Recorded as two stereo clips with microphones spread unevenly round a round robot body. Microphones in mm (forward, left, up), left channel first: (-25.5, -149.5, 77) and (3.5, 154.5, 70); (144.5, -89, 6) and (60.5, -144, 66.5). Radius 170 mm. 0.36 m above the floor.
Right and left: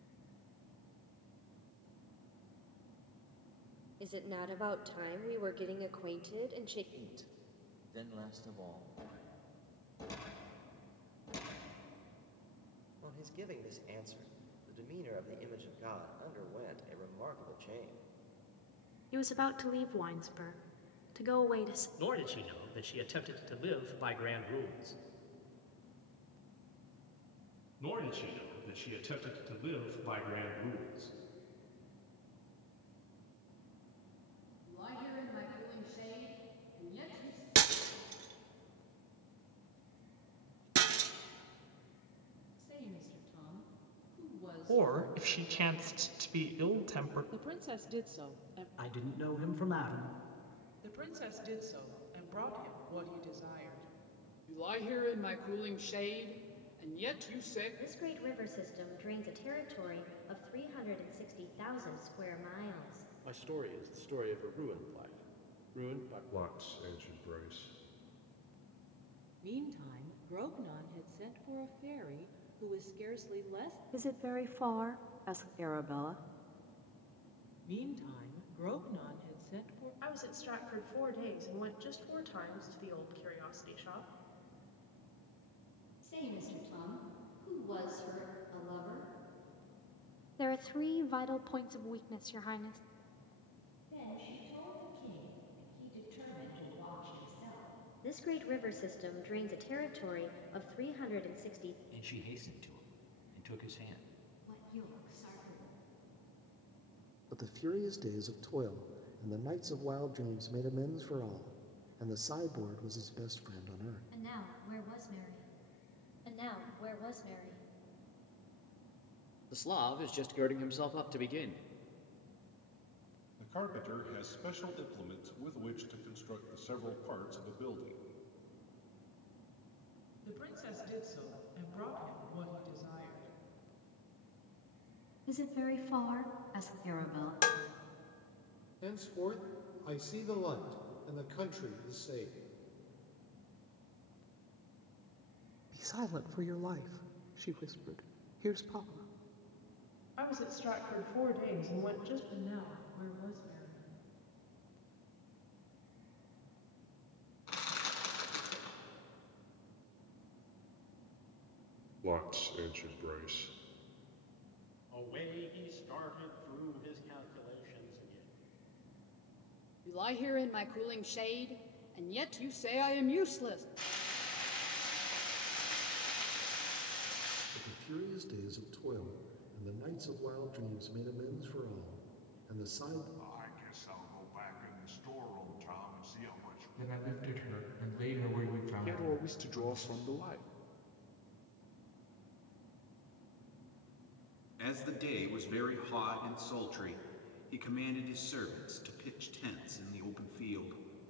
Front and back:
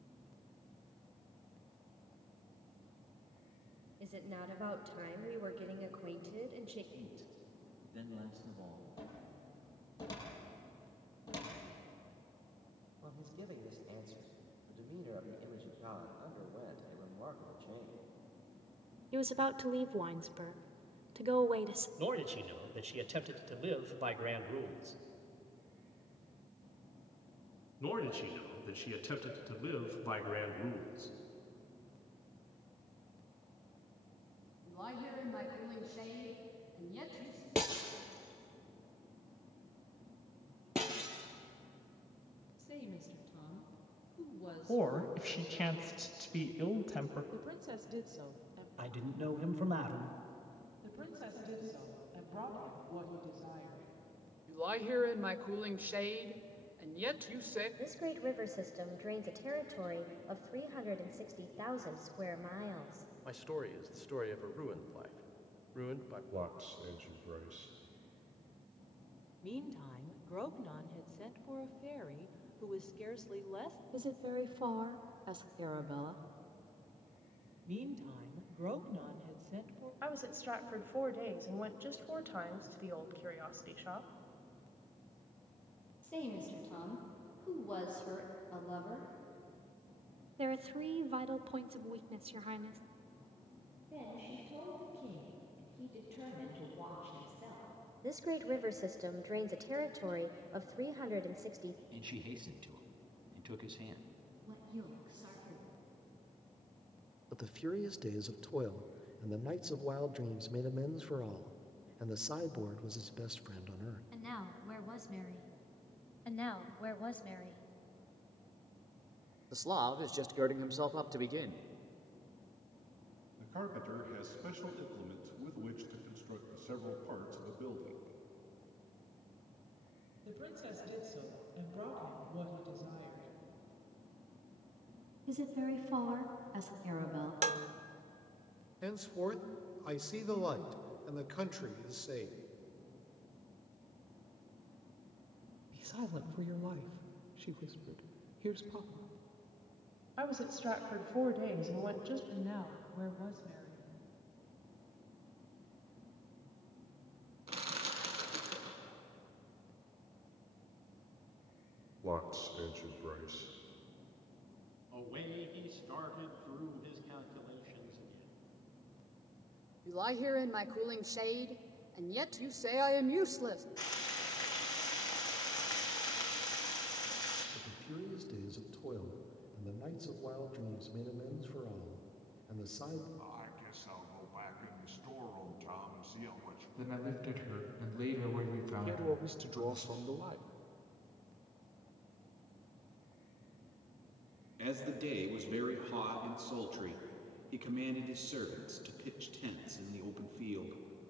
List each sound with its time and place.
4.0 s a woman speaking: 155° left, 1.2 m
6.9 s a man speaking: 160° left, 2.5 m
9.0 s a cupboard door: 15° right, 8 m
13.0 s a man speaking: 140° left, 1.9 m
19.1 s a woman speaking: 100° right, 1.1 m
22.0 s a man speaking: 120° right, 1.6 m
27.8 s a man speaking: 25° right, 3.5 m
34.7 s a woman speaking: 45° right, 4 m
37.5 s breaking glass: 130° left, 1.0 m
42.6 s a woman speaking: 15° right, 5 m
44.7 s a woman speaking: 100° left, 1.4 m
47.3 s a woman speaking: 135° left, 0.9 m
48.8 s a man speaking: 125° right, 1.9 m
50.8 s a woman speaking: 140° left, 2.5 m
54.5 s a woman speaking: 40° right, 1.5 m
57.8 s a woman speaking: 70° right, 1.7 m
63.2 s a man speaking: 45° left, 1.5 m
66.3 s a man speaking: 130° right, 1.3 m
69.4 s a woman speaking: 50° left, 1.1 m
73.9 s a woman speaking: 155° left, 0.9 m
77.7 s a woman speaking: 140° right, 1.6 m
80.0 s a woman speaking: 60° right, 2.5 m
86.0 s a woman speaking: 45° right, 9 m
90.4 s a woman speaking: 150° right, 0.9 m
93.9 s a woman speaking: 75° right, 7.5 m
98.0 s a woman speaking: 65° right, 1.3 m
101.9 s a man speaking: 95° right, 2.5 m
104.5 s a woman speaking: 95° right, 4.5 m
107.3 s a man speaking: 25° left, 1.1 m
114.1 s a woman speaking: 50° right, 3.5 m
116.2 s a woman speaking: 25° right, 2.5 m
119.5 s a man speaking: 60° right, 1.1 m
123.4 s a man speaking: 165° right, 2.5 m
130.2 s a woman speaking: 125° right, 5.5 m
135.3 s a woman speaking: 145° right, 3 m
137.4 s dishes clattering: 140° right, 0.7 m
138.8 s a man speaking: 25° right, 1.8 m
145.7 s a woman speaking: 155° left, 1.0 m
150.2 s a woman speaking: 90° right, 2 m
152.3 s a woman speaking: 50° right, 2.5 m
157.5 s crushing: 115° right, 3.5 m
162.0 s a man speaking: 120° left, 1.5 m
164.9 s a man speaking: 95° right, 2.5 m
169.9 s a woman speaking: 55° right, 0.9 m
173.8 s frying: 20° right, 5 m
177.6 s a man speaking: 80° left, 2.0 m
183.2 s a man speaking: 105° right, 3.5 m
186.8 s a man speaking: 85° right, 4 m
188.8 s a man speaking: 110° right, 0.9 m
194.6 s a man speaking: 135° right, 3.5 m